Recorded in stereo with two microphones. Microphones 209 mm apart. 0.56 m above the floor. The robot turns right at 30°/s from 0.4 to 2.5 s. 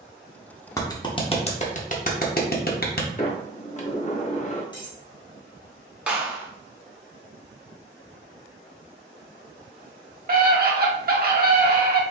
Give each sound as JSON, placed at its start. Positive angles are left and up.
{"t": 0.8, "sound": "a clap", "side_deg": 15, "distance_m": 0.7}
{"t": 3.2, "sound": "a sliding door", "side_deg": 35, "distance_m": 0.7}
{"t": 4.7, "sound": "cutlery clinking", "side_deg": 20, "distance_m": 0.9}
{"t": 6.1, "sound": "a clap", "side_deg": -5, "distance_m": 1.0}
{"t": 10.3, "sound": "a scream", "side_deg": -45, "distance_m": 1.0}